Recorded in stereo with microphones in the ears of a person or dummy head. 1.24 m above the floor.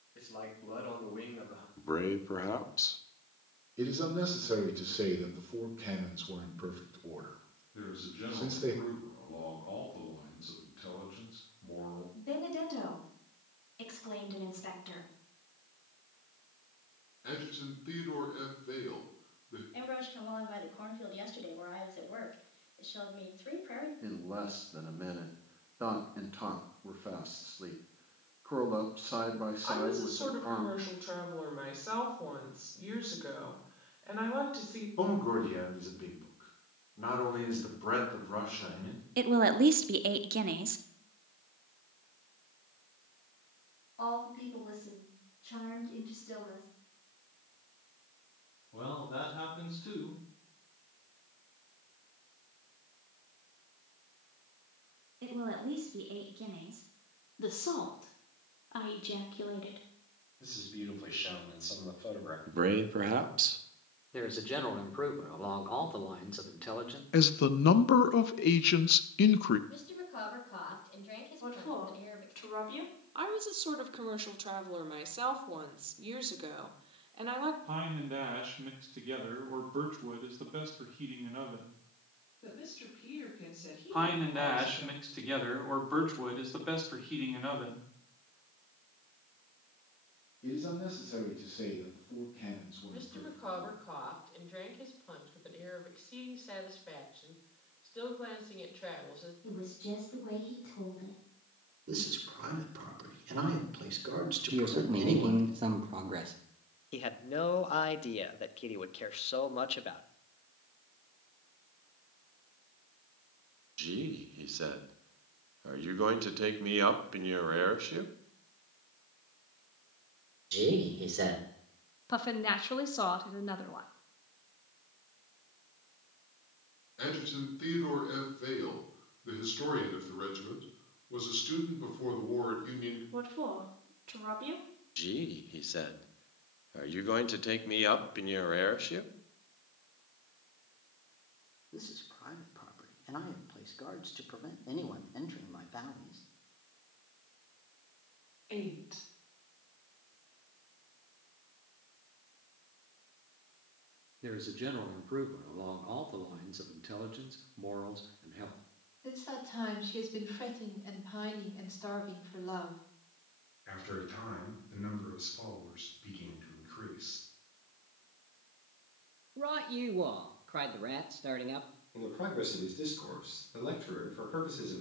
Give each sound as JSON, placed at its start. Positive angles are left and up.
{"t": 0.1, "sound": "a man speaking", "side_deg": 45, "distance_m": 4.0}
{"t": 1.8, "sound": "a man speaking", "side_deg": 20, "distance_m": 0.8}
{"t": 3.8, "sound": "a man speaking", "side_deg": -10, "distance_m": 1.5}
{"t": 7.7, "sound": "a man speaking", "side_deg": 80, "distance_m": 2.5}
{"t": 12.1, "sound": "a woman speaking", "side_deg": 75, "distance_m": 6.0}
{"t": 17.2, "sound": "a man speaking", "side_deg": 45, "distance_m": 3.5}
{"t": 19.7, "sound": "a woman speaking", "side_deg": 75, "distance_m": 4.5}
{"t": 24.0, "sound": "a man speaking", "side_deg": -15, "distance_m": 1.0}
{"t": 29.6, "sound": "a woman speaking", "side_deg": 0, "distance_m": 2.5}
{"t": 35.0, "sound": "a man speaking", "side_deg": 35, "distance_m": 3.5}
{"t": 39.2, "sound": "a woman speaking", "side_deg": -45, "distance_m": 0.6}
{"t": 44.0, "sound": "a woman speaking", "side_deg": 75, "distance_m": 6.0}
{"t": 48.7, "sound": "a man speaking", "side_deg": 70, "distance_m": 5.5}
{"t": 55.2, "sound": "a woman speaking", "side_deg": -55, "distance_m": 1.0}
{"t": 57.4, "sound": "a woman speaking", "side_deg": 75, "distance_m": 1.1}
{"t": 60.4, "sound": "a man speaking", "side_deg": 15, "distance_m": 2.5}
{"t": 62.5, "sound": "a man speaking", "side_deg": -45, "distance_m": 0.7}
{"t": 64.1, "sound": "a man speaking", "side_deg": 5, "distance_m": 1.4}
{"t": 67.1, "sound": "a man speaking", "side_deg": 70, "distance_m": 0.5}
{"t": 69.7, "sound": "a woman speaking", "side_deg": 55, "distance_m": 5.0}
{"t": 71.4, "sound": "a woman speaking", "side_deg": 80, "distance_m": 4.0}
{"t": 73.2, "sound": "a woman speaking", "side_deg": -25, "distance_m": 0.9}
{"t": 77.6, "sound": "a man speaking", "side_deg": -35, "distance_m": 1.1}
{"t": 82.4, "sound": "a woman speaking", "side_deg": 45, "distance_m": 4.0}
{"t": 83.9, "sound": "a man speaking", "side_deg": 0, "distance_m": 1.8}
{"t": 90.4, "sound": "a man speaking", "side_deg": 50, "distance_m": 4.5}
{"t": 92.9, "sound": "a woman speaking", "side_deg": 15, "distance_m": 4.0}
{"t": 99.4, "sound": "a woman speaking", "side_deg": 85, "distance_m": 4.5}
{"t": 101.9, "sound": "a man speaking", "side_deg": -50, "distance_m": 3.0}
{"t": 104.5, "sound": "a man speaking", "side_deg": -25, "distance_m": 0.7}
{"t": 106.9, "sound": "a man speaking", "side_deg": 40, "distance_m": 0.7}
{"t": 113.8, "sound": "a man speaking", "side_deg": -85, "distance_m": 0.9}
{"t": 120.5, "sound": "a man speaking", "side_deg": -60, "distance_m": 3.0}
{"t": 122.1, "sound": "a woman speaking", "side_deg": 25, "distance_m": 0.7}
{"t": 127.0, "sound": "a man speaking", "side_deg": 80, "distance_m": 5.5}
{"t": 133.1, "sound": "a woman speaking", "side_deg": -45, "distance_m": 1.8}
{"t": 135.0, "sound": "a man speaking", "side_deg": 60, "distance_m": 0.8}
{"t": 141.7, "sound": "a man speaking", "side_deg": 15, "distance_m": 1.2}
{"t": 148.5, "sound": "a woman speaking", "side_deg": 35, "distance_m": 3.5}
{"t": 154.2, "sound": "a man speaking", "side_deg": -50, "distance_m": 0.8}
{"t": 159.0, "sound": "a woman speaking", "side_deg": 25, "distance_m": 3.5}
{"t": 163.7, "sound": "a man speaking", "side_deg": 60, "distance_m": 6.0}
{"t": 169.4, "sound": "a man speaking", "side_deg": -50, "distance_m": 0.6}
{"t": 171.9, "sound": "a man speaking", "side_deg": 55, "distance_m": 4.5}